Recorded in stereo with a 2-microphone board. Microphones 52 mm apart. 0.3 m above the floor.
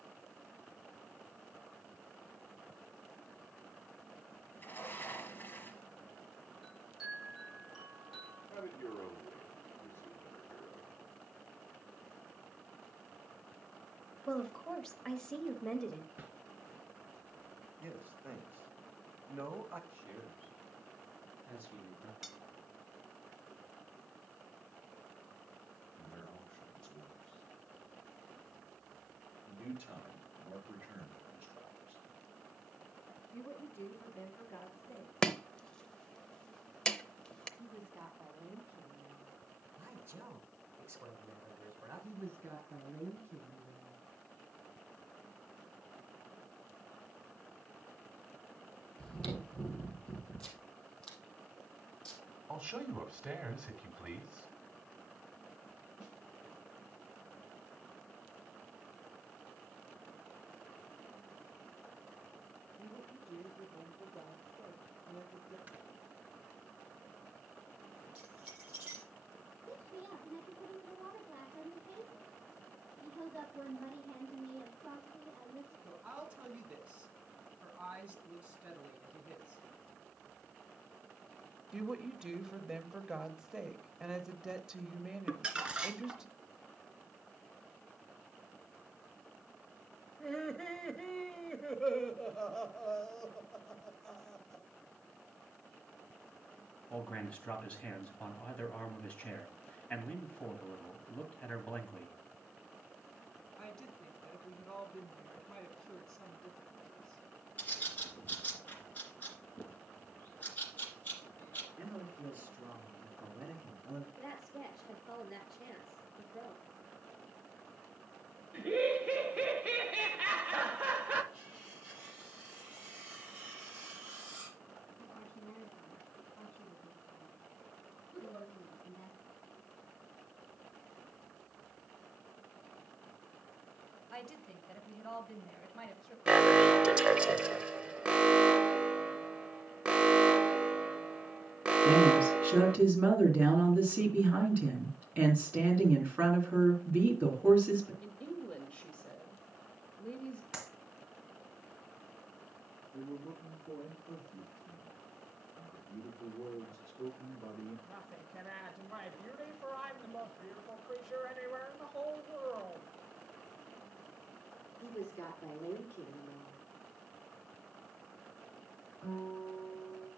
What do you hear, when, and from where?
4.5 s a sliding door: 40° left (ahead or behind), 0.9 m
6.6 s a chime: 10° right (ahead or behind), 4.5 m
8.5 s a man speaking: 45° left (ahead or behind), 4 m
14.3 s a woman speaking: 10° left (ahead or behind), 0.9 m
16.2 s a whoosh: 40° right (ahead or behind), 1.2 m
17.8 s a man speaking: 40° right (ahead or behind), 1.4 m
19.9 s a man speaking: 30° right (ahead or behind), 4 m
22.2 s cutlery clinking: 5° right (ahead or behind), 0.9 m
26.0 s a man speaking: 15° left (ahead or behind), 3.5 m
29.5 s a man speaking: 30° right (ahead or behind), 5 m
33.3 s a woman speaking: 45° left (ahead or behind), 3 m
35.2 s chopping: 15° left (ahead or behind), 0.6 m
37.6 s a woman speaking: 35° right (ahead or behind), 2 m
39.8 s a man speaking: 50° right (ahead or behind), 2.5 m
42.0 s a woman speaking: 45° right (ahead or behind), 4.5 m
49.0 s chewing: 15° left (ahead or behind), 2.5 m
52.5 s a man speaking: 15° right (ahead or behind), 1.7 m
56.0 s a snare drum: 15° right (ahead or behind), 4 m
62.8 s a woman speaking: centre (ahead or behind), 7 m
65.7 s snoring: 35° right (ahead or behind), 1.0 m
68.2 s keys jangling: 20° right (ahead or behind), 7 m
69.6 s a woman speaking: 20° right (ahead or behind), 5.5 m
75.8 s a woman speaking: 25° right (ahead or behind), 3 m
81.7 s a woman speaking: 10° right (ahead or behind), 1.0 m
85.3 s crumpling: 20° right (ahead or behind), 1.1 m
90.2 s laughter: 10° left (ahead or behind), 0.9 m
96.9 s a man speaking: 20° left (ahead or behind), 2.5 m
103.6 s a woman speaking: 10° left (ahead or behind), 2.5 m
107.6 s a bird: 35° left (ahead or behind), 2.5 m
111.8 s a man speaking: 35° right (ahead or behind), 3 m
114.2 s a woman speaking: centre (ahead or behind), 7 m
118.5 s laughter: 25° right (ahead or behind), 0.9 m
121.3 s cutlery clinking: 20° right (ahead or behind), 5.5 m
125.0 s a woman speaking: 25° left (ahead or behind), 3 m
128.1 s a giggle: 15° right (ahead or behind), 6 m
134.1 s a woman speaking: 5° left (ahead or behind), 1.9 m
136.3 s an alarm: 20° right (ahead or behind), 0.6 m
141.8 s a woman speaking: 30° right (ahead or behind), 3.5 m
148.0 s a woman speaking: 20° left (ahead or behind), 1.1 m
150.5 s a clap: 15° right (ahead or behind), 3 m
152.9 s a man speaking: centre (ahead or behind), 6.5 m
157.8 s a woman speaking: 5° right (ahead or behind), 1.0 m
164.8 s a woman speaking: 45° left (ahead or behind), 4.5 m
169.0 s a guitar: 60° left (ahead or behind), 3 m